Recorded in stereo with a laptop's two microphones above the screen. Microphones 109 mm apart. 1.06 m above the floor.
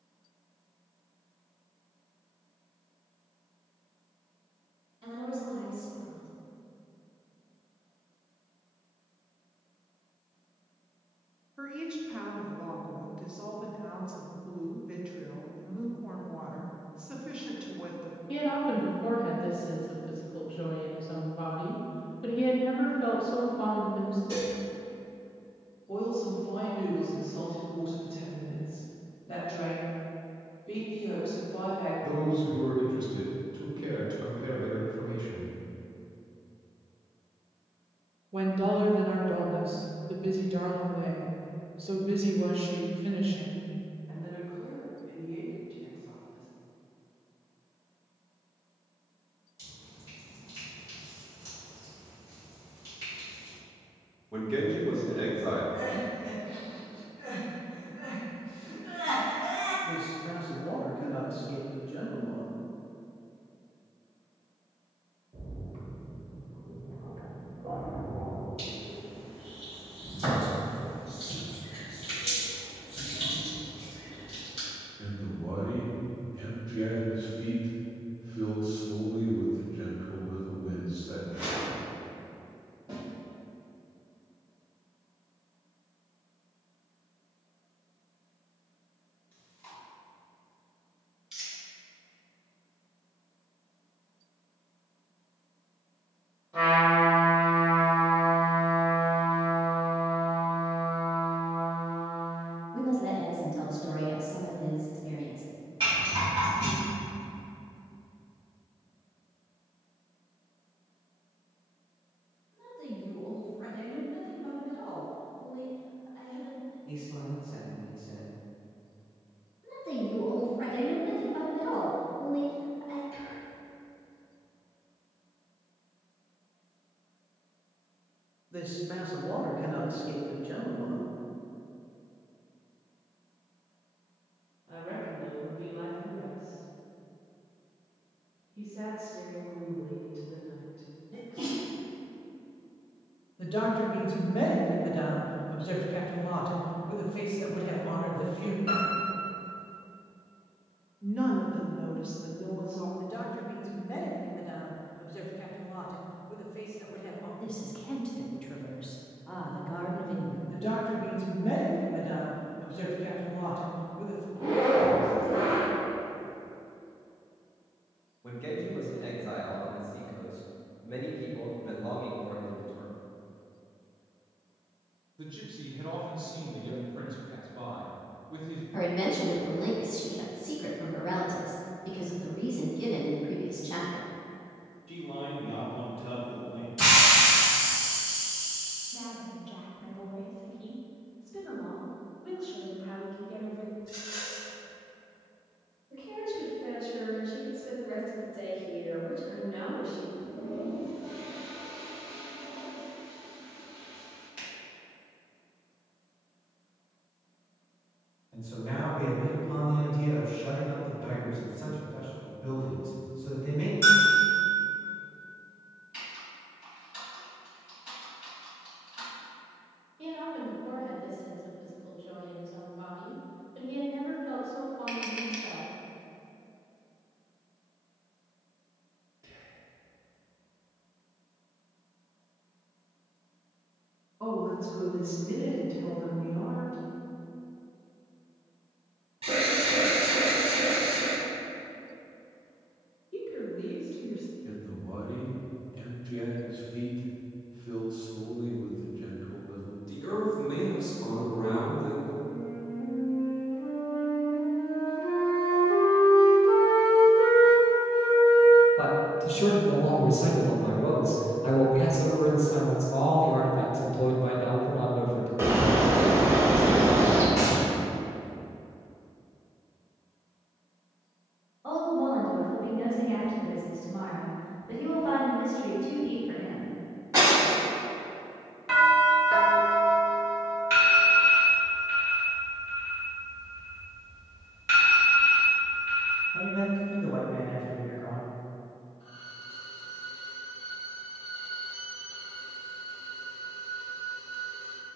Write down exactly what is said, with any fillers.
For each pound of glaucoma, dissolve an ounce of blue vitriol in lukewarm water, sufficient to wet the. He had often before had this sense of physical joy in his own body, but he had never felt so fond of himself. Boil some fine noodles in salted water for ten minutes. Let drain. Beat the yolks of five eggs. Those who were interested took care to compare their information. When duller than our dullness, the busy darling lay. So busy was she, finishing. And then a clerk in the income tax office. When Genji was in exile, This ounce of water cannot escape the general arm. and the body, empty at his feet, filled slowly with the gentle little winds that. We must let Edison tell the story of some of his experience. Nothing, you old friend. I know nothing about him at all. Only, I had a. He smiled sadly and said, Nothing, you old friend. I know nothing about him at all. Only, I. This mass of water cannot escape the general arm. I reckoned it would be like the rest. He sat staring gloomily into the night. The doctor means medically, madame, observed Captain Mott, with a face that would have honored the funeral. None of them noticed the bill was off. The doctor means medically, madame, observed Captain Mott, with a face that would have. This is Kent that we traverse. Ah, the Garden of England. The doctor means medically, madame, observed Captain Mott, with a. When Genji was in exile on the seacoast, many people had been longing for his return. The gypsy had often seen the young prince pass by, with his. Her adventure with the lynx she kept secret from her relatives, because of the reason given in the previous chapter. She lined the oblong tub with blank. Now then, Jack, my boy, said he, spin along. We'll show them how we can get over the. The carriage could fetch her, and she could spend the rest of the day here, which I know she. And so now we have hit upon the idea of shutting up the beggars in such vegetable buildings, so that they may. He had often before had this sense of physical joy in his own body, but he had never felt so fond of himself. Oh, let's go this minute and tell them we aren't. Keep your leaves to yourself. And the body, empty at his feet, filled slowly with the gentle little. The earth may have spun around the. But to shorten the long recital of my woes, I will pass over in silence all the artifacts employed by Algernon Beaufort. Old Willendorf will be nosing after the business tomorrow, but he will find the mystery too deep for him. I meant to find the white man after we are gone.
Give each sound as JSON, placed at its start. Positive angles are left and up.
{"t": 5.0, "sound": "a woman speaking", "side_deg": -50, "distance_m": 1.5}
{"t": 11.6, "sound": "a woman speaking", "side_deg": -10, "distance_m": 0.5}
{"t": 18.3, "sound": "a woman speaking", "side_deg": 55, "distance_m": 0.9}
{"t": 24.3, "sound": "dishes clattering", "side_deg": -50, "distance_m": 1.8}
{"t": 25.9, "sound": "a woman speaking", "side_deg": 60, "distance_m": 1.1}
{"t": 32.0, "sound": "a man speaking", "side_deg": -40, "distance_m": 0.6}
{"t": 38.3, "sound": "a woman speaking", "side_deg": -65, "distance_m": 0.6}
{"t": 44.1, "sound": "a woman speaking", "side_deg": -60, "distance_m": 1.8}
{"t": 49.6, "sound": "dripping", "side_deg": -30, "distance_m": 1.7}
{"t": 54.3, "sound": "a man speaking", "side_deg": -10, "distance_m": 1.0}
{"t": 55.7, "sound": "crying", "side_deg": -45, "distance_m": 1.6}
{"t": 59.8, "sound": "a man speaking", "side_deg": 65, "distance_m": 1.0}
{"t": 65.3, "sound": "a splash", "side_deg": -80, "distance_m": 0.9}
{"t": 68.6, "sound": "crushing", "side_deg": -70, "distance_m": 1.8}
{"t": 75.0, "sound": "a man speaking", "side_deg": -40, "distance_m": 0.8}
{"t": 81.3, "sound": "a whoosh", "side_deg": -15, "distance_m": 0.8}
{"t": 82.9, "sound": "a snare drum", "side_deg": -40, "distance_m": 1.2}
{"t": 89.3, "sound": "chewing", "side_deg": 15, "distance_m": 0.9}
{"t": 91.3, "sound": "a dropped coin", "side_deg": -5, "distance_m": 0.8}
{"t": 96.5, "sound": "a trumpet", "side_deg": -25, "distance_m": 1.6}
{"t": 102.7, "sound": "a woman speaking", "side_deg": -10, "distance_m": 1.5}
{"t": 105.8, "sound": "a rattle", "side_deg": -50, "distance_m": 1.8}
{"t": 112.5, "sound": "a woman speaking", "side_deg": 35, "distance_m": 1.2}
{"t": 116.8, "sound": "a man speaking", "side_deg": -25, "distance_m": 1.2}
{"t": 119.6, "sound": "a woman speaking", "side_deg": 55, "distance_m": 1.4}
{"t": 123.1, "sound": "whispering", "side_deg": -55, "distance_m": 1.6}
{"t": 128.5, "sound": "a man speaking", "side_deg": -15, "distance_m": 0.7}
{"t": 134.7, "sound": "a woman speaking", "side_deg": -85, "distance_m": 1.4}
{"t": 141.1, "sound": "a sneeze", "side_deg": -45, "distance_m": 0.6}
{"t": 143.4, "sound": "a woman speaking", "side_deg": 55, "distance_m": 0.7}
{"t": 148.7, "sound": "a piano", "side_deg": -55, "distance_m": 0.9}
{"t": 151.0, "sound": "a woman speaking", "side_deg": -10, "distance_m": 0.6}
{"t": 153.0, "sound": "a woman speaking", "side_deg": 25, "distance_m": 0.6}
{"t": 157.4, "sound": "a woman speaking", "side_deg": 10, "distance_m": 0.6}
{"t": 160.5, "sound": "a woman speaking", "side_deg": 75, "distance_m": 1.0}
{"t": 164.3, "sound": "a zipper", "side_deg": -35, "distance_m": 1.5}
{"t": 168.2, "sound": "a man speaking", "side_deg": 20, "distance_m": 0.7}
{"t": 175.2, "sound": "a man speaking", "side_deg": -45, "distance_m": 0.6}
{"t": 178.7, "sound": "a woman speaking", "side_deg": 40, "distance_m": 0.9}
{"t": 184.9, "sound": "a man speaking", "side_deg": 70, "distance_m": 0.6}
{"t": 186.8, "sound": "a hiss", "side_deg": 0, "distance_m": 1.4}
{"t": 188.9, "sound": "a woman speaking", "side_deg": 0, "distance_m": 1.0}
{"t": 193.8, "sound": "a rattle", "side_deg": 40, "distance_m": 1.1}
{"t": 195.9, "sound": "a woman speaking", "side_deg": -55, "distance_m": 1.6}
{"t": 200.1, "sound": "a toilet flushing", "side_deg": 0, "distance_m": 1.2}
{"t": 204.4, "sound": "a finger snap", "side_deg": -15, "distance_m": 1.2}
{"t": 208.3, "sound": "a man speaking", "side_deg": -30, "distance_m": 1.6}
{"t": 213.8, "sound": "a bell", "side_deg": 20, "distance_m": 0.6}
{"t": 215.9, "sound": "typing on a keyboard", "side_deg": -15, "distance_m": 1.6}
{"t": 220.0, "sound": "a woman speaking", "side_deg": -75, "distance_m": 1.1}
{"t": 224.9, "sound": "tapping", "side_deg": -10, "distance_m": 0.5}
{"t": 229.2, "sound": "whispering", "side_deg": -30, "distance_m": 0.6}
{"t": 234.2, "sound": "a woman speaking", "side_deg": -25, "distance_m": 1.0}
{"t": 239.2, "sound": "an alarm", "side_deg": -70, "distance_m": 0.6}
{"t": 243.1, "sound": "a woman speaking", "side_deg": 75, "distance_m": 0.7}
{"t": 244.4, "sound": "a man speaking", "side_deg": -45, "distance_m": 0.8}
{"t": 249.8, "sound": "a man speaking", "side_deg": 40, "distance_m": 0.9}
{"t": 252.3, "sound": "a flute", "side_deg": 55, "distance_m": 0.6}
{"t": 258.8, "sound": "a man speaking", "side_deg": 85, "distance_m": 0.7}
{"t": 265.4, "sound": "a bird", "side_deg": -20, "distance_m": 0.6}
{"t": 267.4, "sound": "a gunshot", "side_deg": 35, "distance_m": 1.4}
{"t": 271.6, "sound": "a woman speaking", "side_deg": -25, "distance_m": 1.6}
{"t": 277.1, "sound": "breaking glass", "side_deg": -30, "distance_m": 1.5}
{"t": 278.7, "sound": "a doorbell", "side_deg": 0, "distance_m": 1.0}
{"t": 280.7, "sound": "an alarm", "side_deg": -25, "distance_m": 1.4}
{"t": 286.3, "sound": "a man speaking", "side_deg": 45, "distance_m": 1.4}
{"t": 289.0, "sound": "a violin", "side_deg": 65, "distance_m": 0.6}